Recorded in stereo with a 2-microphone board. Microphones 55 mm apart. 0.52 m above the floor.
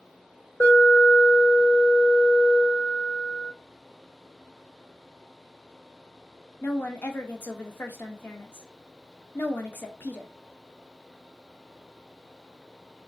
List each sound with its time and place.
0.6 s an alarm: 40° left (ahead or behind), 2.5 m
6.6 s a woman speaking: 35° left (ahead or behind), 0.8 m